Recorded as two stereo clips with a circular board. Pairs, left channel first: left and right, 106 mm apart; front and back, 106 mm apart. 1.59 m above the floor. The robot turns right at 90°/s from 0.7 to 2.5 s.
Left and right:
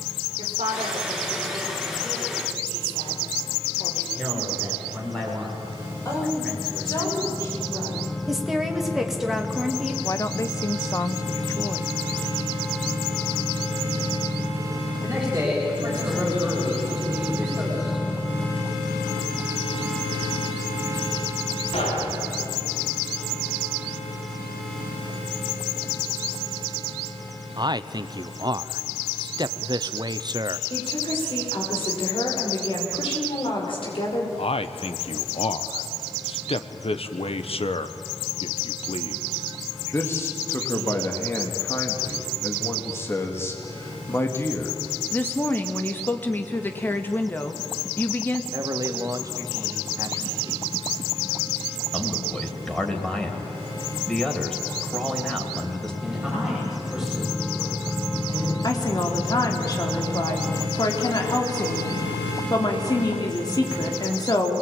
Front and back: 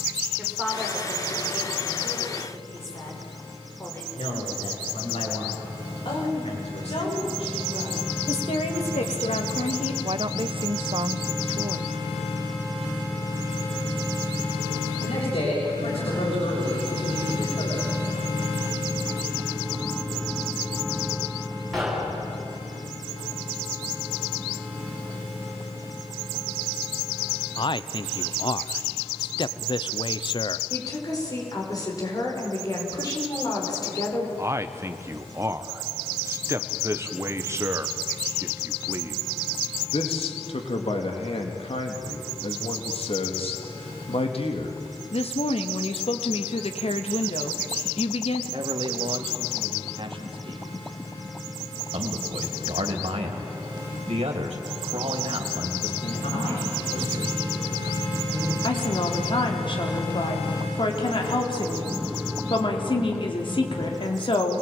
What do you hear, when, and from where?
0.4 s a woman speaking: 100° right, 5.5 m; by 4.0 s 65° left, 5.5 m
4.2 s a man speaking: 5° left, 6.5 m
6.0 s a woman speaking: 30° left, 7 m
8.3 s a woman speaking: 5° right, 3 m
10.0 s a woman speaking: 150° left, 0.9 m
15.0 s a man speaking: 20° right, 6.5 m
21.7 s knocking: 90° left, 9.5 m
27.6 s a man speaking: 40° right, 0.7 m
30.7 s a woman speaking: 55° left, 5 m
34.4 s a man speaking: 115° left, 1.3 m
39.8 s a man speaking: 25° left, 2.5 m
45.1 s a woman speaking: 20° left, 1.9 m
48.5 s a man speaking: 145° right, 2.5 m
51.9 s a man speaking: 175° left, 3 m
56.0 s a man speaking: 5° right, 10 m
58.6 s a woman speaking: 40° left, 3.5 m